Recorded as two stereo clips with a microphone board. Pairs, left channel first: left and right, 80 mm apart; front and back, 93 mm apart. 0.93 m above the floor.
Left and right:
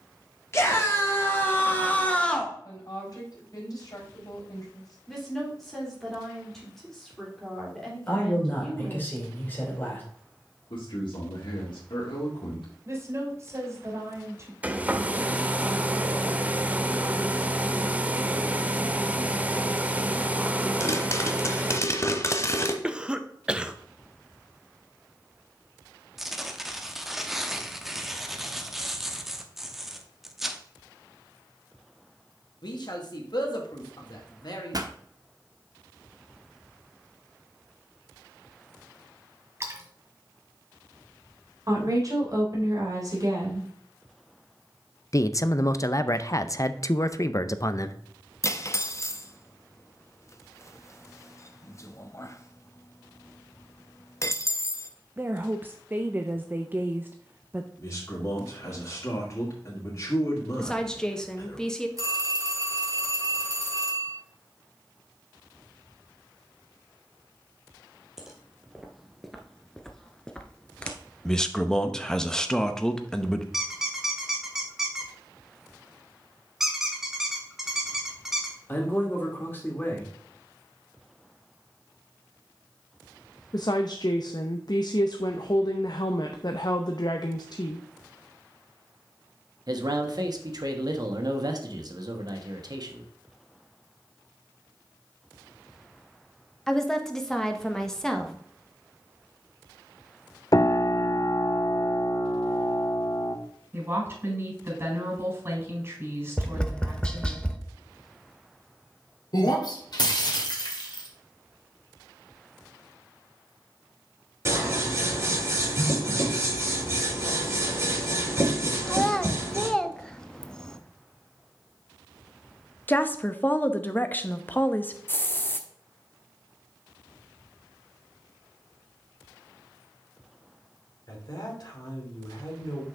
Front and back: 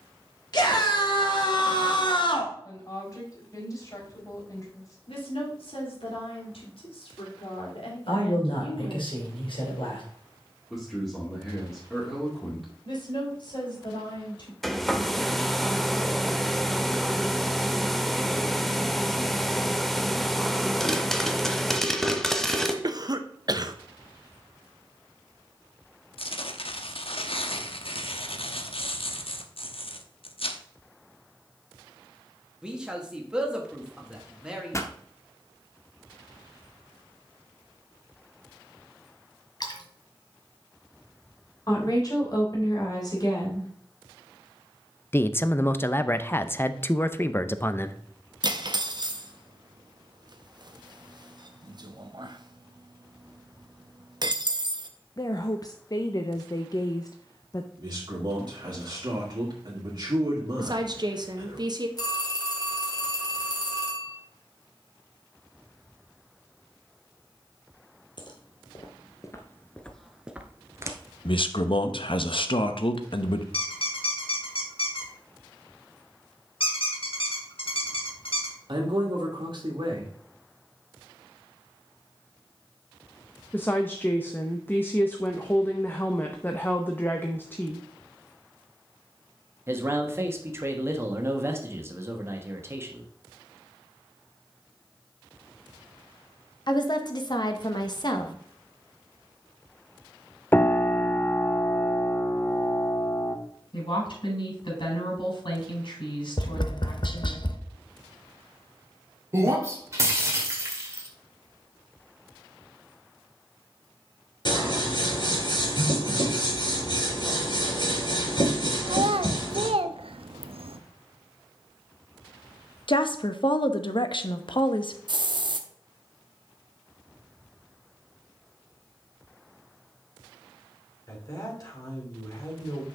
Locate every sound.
0.5 s a scream: 40° left, 2.5 m; by 2.5 s 10° left, 1.2 m
2.6 s a woman speaking: 50° left, 4 m
5.1 s a woman speaking: 5° left, 3 m
8.1 s a man speaking: 25° left, 3 m
10.7 s a man speaking: 85° left, 2 m
12.8 s a woman speaking: 30° right, 4 m
14.6 s a hair dryer: 80° right, 0.6 m
20.8 s a pop: 80° left, 0.8 m
22.8 s a cough: 165° right, 0.6 m
26.2 s tearing paper: straight ahead, 0.8 m
32.6 s a man speaking: 100° left, 1.8 m
34.7 s a pop: 55° right, 0.8 m
39.6 s a splash: 35° right, 1.7 m
41.7 s a woman speaking: 45° right, 3 m
45.1 s a man speaking: 60° left, 0.5 m
48.4 s cutlery clinking: 140° left, 0.7 m
55.2 s a woman speaking: 30° right, 0.6 m
57.8 s a man speaking: 140° left, 2.0 m
60.6 s a woman speaking: 170° left, 1.1 m
62.0 s a phone ringing: 45° right, 2.5 m
68.2 s footsteps: 5° right, 1.6 m; by 71.0 s 160° left, 1.1 m
71.2 s a man speaking: 10° left, 0.8 m
73.5 s a squeak: 5° right, 1.4 m
78.7 s a man speaking: 155° left, 2 m
83.5 s a woman speaking: 65° left, 0.6 m
89.7 s a man speaking: 120° right, 1.3 m
96.7 s a woman speaking: 10° left, 1.1 m
100.5 s a piano: 60° left, 0.7 m
103.7 s a woman speaking: 30° right, 4.5 m
106.4 s tapping: 15° left, 0.8 m
109.3 s breaking glass: 120° left, 1.6 m
114.5 s scissors: 35° right, 4 m
118.9 s a child speaking: 170° left, 0.6 m
122.9 s a woman speaking: 25° left, 0.8 m
125.1 s a hiss: 150° left, 0.7 m
131.1 s a man speaking: 50° left, 2.5 m